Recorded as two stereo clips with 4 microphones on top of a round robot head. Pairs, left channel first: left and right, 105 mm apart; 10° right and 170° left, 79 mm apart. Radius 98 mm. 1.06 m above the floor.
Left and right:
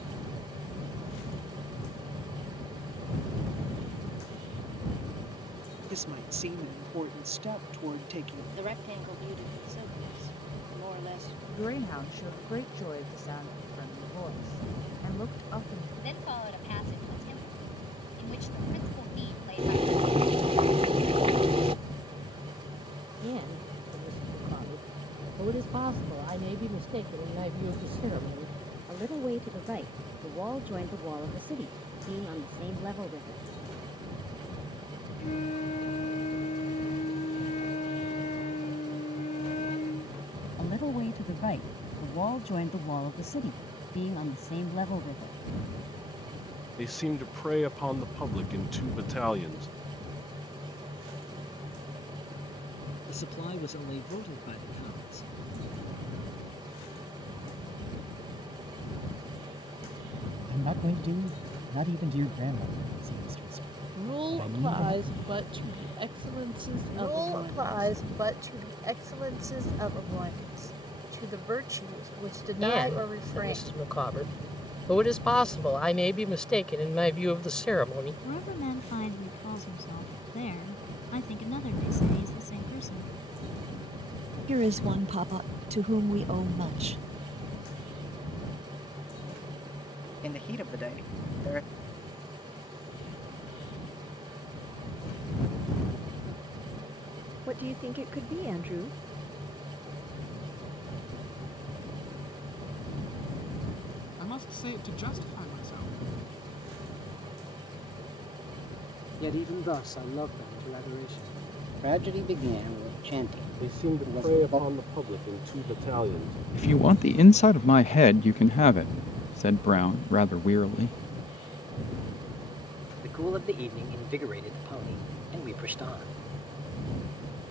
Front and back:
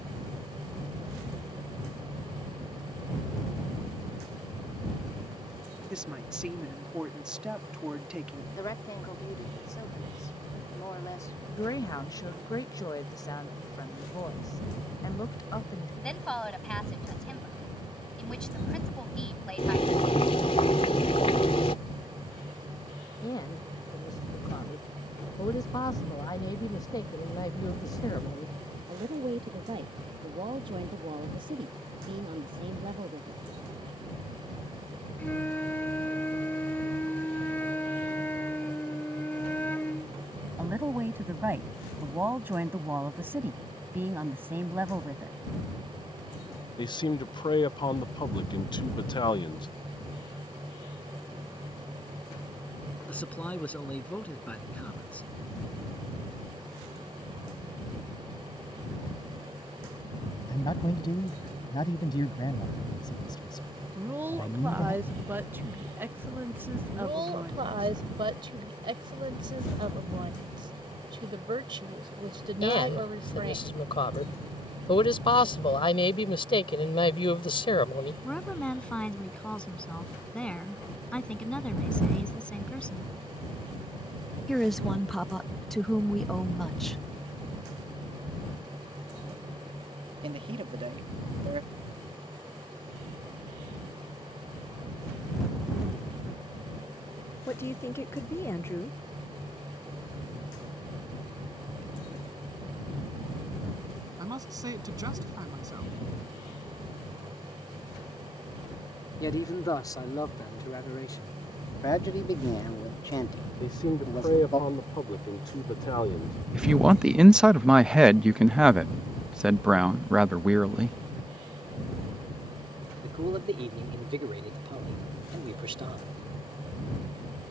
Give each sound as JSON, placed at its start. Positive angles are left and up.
{"t": 5.9, "sound": "a woman speaking", "azimuth_deg": -105}
{"t": 8.5, "sound": "a woman speaking", "azimuth_deg": -65}
{"t": 11.5, "sound": "a woman speaking", "azimuth_deg": 30}
{"t": 16.0, "sound": "a woman speaking", "azimuth_deg": 75}
{"t": 19.6, "sound": "boiling", "azimuth_deg": -40}
{"t": 23.2, "sound": "a woman speaking", "azimuth_deg": -55}
{"t": 28.9, "sound": "a woman speaking", "azimuth_deg": -165}
{"t": 35.2, "sound": "a flute", "azimuth_deg": 60}
{"t": 40.6, "sound": "a woman speaking", "azimuth_deg": 110}
{"t": 46.8, "sound": "a man speaking", "azimuth_deg": 0}
{"t": 53.1, "sound": "a man speaking", "azimuth_deg": 65}
{"t": 60.5, "sound": "a man speaking", "azimuth_deg": -55}
{"t": 64.0, "sound": "a woman speaking", "azimuth_deg": -125}
{"t": 66.9, "sound": "a woman speaking", "azimuth_deg": -150}
{"t": 72.6, "sound": "a woman speaking", "azimuth_deg": 5}
{"t": 78.2, "sound": "a woman speaking", "azimuth_deg": 70}
{"t": 84.5, "sound": "a woman speaking", "azimuth_deg": -95}
{"t": 90.2, "sound": "a man speaking", "azimuth_deg": 170}
{"t": 97.5, "sound": "a woman speaking", "azimuth_deg": -30}
{"t": 104.2, "sound": "a man speaking", "azimuth_deg": 130}
{"t": 109.2, "sound": "a man speaking", "azimuth_deg": 35}
{"t": 111.8, "sound": "a man speaking", "azimuth_deg": -55}
{"t": 113.6, "sound": "a man speaking", "azimuth_deg": -50}
{"t": 116.5, "sound": "a man speaking", "azimuth_deg": 90}
{"t": 123.0, "sound": "a man speaking", "azimuth_deg": -165}